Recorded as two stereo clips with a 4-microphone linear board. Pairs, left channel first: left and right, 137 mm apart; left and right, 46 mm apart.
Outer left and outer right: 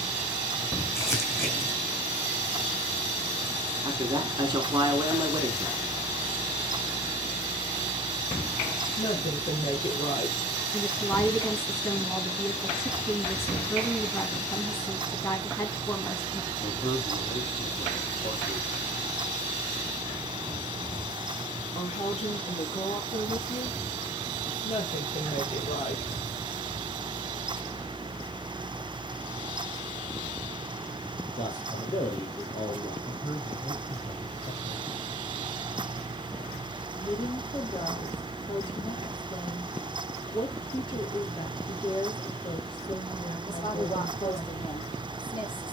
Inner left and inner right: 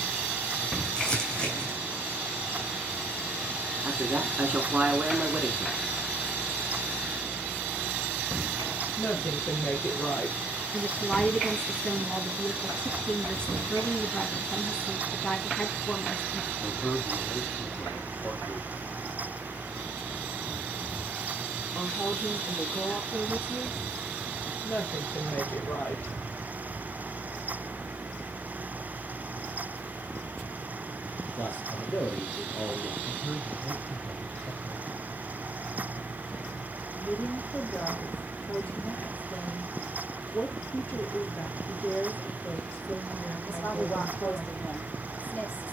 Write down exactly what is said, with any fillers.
After that, I shall fly away on my wedding trip. Nothing can make it right. As it collided against the stone wall, the vehicle tipped dangerously, hurling the driver from his seat to dive head foremost into the I'll hold him and we'll go up there with you. Nothing can make it right. Plus, probability is all Reading for guys, told you not explain. What creature is that who dares approach so near? His father walked close to him. Smith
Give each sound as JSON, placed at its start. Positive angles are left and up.
{"t": 0.9, "sound": "crumpling", "side_deg": 20, "distance_m": 4.0}
{"t": 3.8, "sound": "a man speaking", "side_deg": -35, "distance_m": 2.5}
{"t": 9.0, "sound": "a woman speaking", "side_deg": 40, "distance_m": 4.0}
{"t": 10.7, "sound": "a woman speaking", "side_deg": 20, "distance_m": 1.4}
{"t": 16.6, "sound": "a man speaking", "side_deg": 60, "distance_m": 6.0}
{"t": 21.8, "sound": "a woman speaking", "side_deg": 50, "distance_m": 5.0}
{"t": 24.6, "sound": "a woman speaking", "side_deg": 45, "distance_m": 4.5}
{"t": 31.4, "sound": "a man speaking", "side_deg": 30, "distance_m": 2.5}
{"t": 33.0, "sound": "a man speaking", "side_deg": 65, "distance_m": 6.5}
{"t": 37.0, "sound": "a woman speaking", "side_deg": 35, "distance_m": 3.0}
{"t": 43.5, "sound": "a woman speaking", "side_deg": 35, "distance_m": 6.0}